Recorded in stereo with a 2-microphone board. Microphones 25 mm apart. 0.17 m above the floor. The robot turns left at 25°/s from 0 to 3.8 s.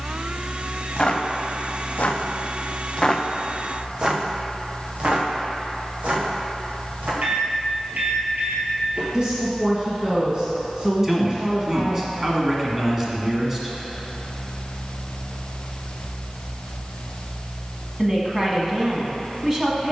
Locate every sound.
1.0 s footsteps: 40° left (ahead or behind), 1.7 m; by 7.1 s 65° right (ahead or behind), 3.5 m
7.2 s a microwave: 70° right (ahead or behind), 2.5 m
9.1 s a woman speaking: 35° right (ahead or behind), 1.5 m
11.0 s a man speaking: 20° right (ahead or behind), 1.6 m
18.0 s a woman speaking: 25° right (ahead or behind), 1.7 m